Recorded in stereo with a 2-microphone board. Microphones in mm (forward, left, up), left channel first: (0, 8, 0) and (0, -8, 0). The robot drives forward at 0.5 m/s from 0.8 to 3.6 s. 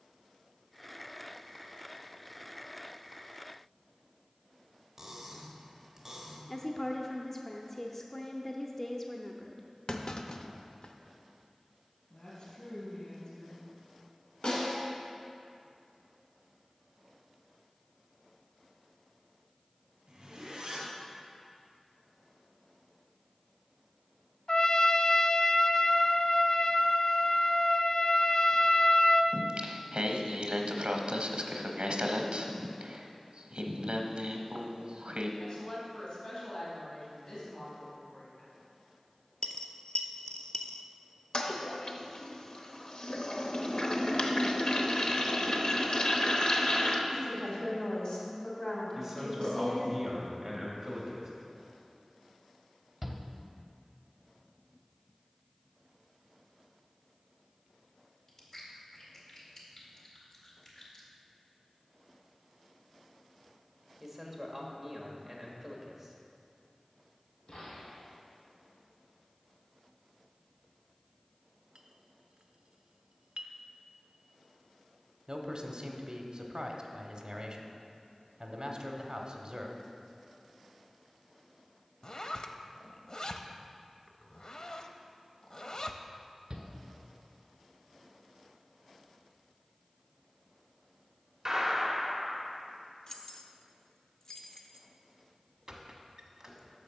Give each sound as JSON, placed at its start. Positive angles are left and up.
{"t": 5.0, "sound": "cutlery clinking", "side_deg": -20, "distance_m": 1.4}
{"t": 6.5, "sound": "a woman speaking", "side_deg": 15, "distance_m": 0.7}
{"t": 9.9, "sound": "a clunk", "side_deg": 55, "distance_m": 0.7}
{"t": 12.1, "sound": "a woman speaking", "side_deg": 50, "distance_m": 4.0}
{"t": 14.4, "sound": "a snare drum", "side_deg": 70, "distance_m": 2.5}
{"t": 20.1, "sound": "a zipper", "side_deg": -45, "distance_m": 2.5}
{"t": 24.5, "sound": "a trumpet", "side_deg": 50, "distance_m": 0.5}
{"t": 29.3, "sound": "singing", "side_deg": -80, "distance_m": 1.0}
{"t": 35.4, "sound": "a woman speaking", "side_deg": 65, "distance_m": 4.0}
{"t": 39.4, "sound": "a dropped coin", "side_deg": 55, "distance_m": 0.8}
{"t": 41.3, "sound": "a toilet flushing", "side_deg": 55, "distance_m": 0.9}
{"t": 47.1, "sound": "a woman speaking", "side_deg": 60, "distance_m": 3.0}
{"t": 49.0, "sound": "a man speaking", "side_deg": 0, "distance_m": 2.5}
{"t": 53.0, "sound": "a shout", "side_deg": -15, "distance_m": 0.9}
{"t": 58.3, "sound": "chewing", "side_deg": 35, "distance_m": 1.8}
{"t": 64.0, "sound": "a man speaking", "side_deg": -5, "distance_m": 1.6}
{"t": 67.5, "sound": "a gunshot", "side_deg": 85, "distance_m": 4.0}
{"t": 71.8, "sound": "a clink", "side_deg": -55, "distance_m": 0.7}
{"t": 75.3, "sound": "a man speaking", "side_deg": -50, "distance_m": 1.1}
{"t": 82.0, "sound": "a zipper", "side_deg": 50, "distance_m": 0.5}
{"t": 86.5, "sound": "a shout", "side_deg": -55, "distance_m": 1.5}
{"t": 91.5, "sound": "a gunshot", "side_deg": -25, "distance_m": 1.4}
{"t": 93.1, "sound": "keys jangling", "side_deg": 40, "distance_m": 0.7}
{"t": 95.7, "sound": "a squeak", "side_deg": -30, "distance_m": 1.1}